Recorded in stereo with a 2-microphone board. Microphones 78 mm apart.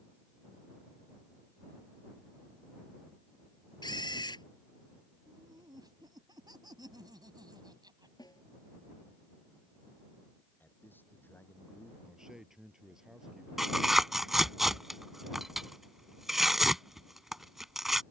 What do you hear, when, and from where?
3.8 s a camera shutter: 75° left (ahead or behind)
5.3 s laughter: 65° right (ahead or behind)
8.2 s a snare drum: 60° left (ahead or behind)
10.6 s a man speaking: 25° left (ahead or behind)
12.0 s a man speaking: 10° right (ahead or behind)
13.6 s tearing paper: 5° right (ahead or behind)